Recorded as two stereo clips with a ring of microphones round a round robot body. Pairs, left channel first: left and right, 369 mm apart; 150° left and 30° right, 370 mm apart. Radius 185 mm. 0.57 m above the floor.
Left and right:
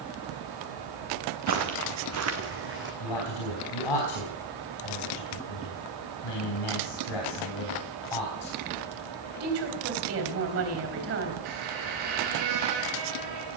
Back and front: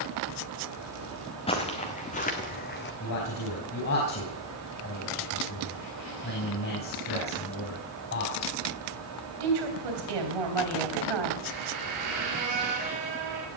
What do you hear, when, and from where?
1.5 s footsteps: 135° right, 2.5 m; by 2.9 s 150° right, 1.6 m
3.0 s a man speaking: 100° left, 4 m
9.4 s a woman speaking: 40° right, 3.5 m
11.4 s a squeak: 65° right, 5 m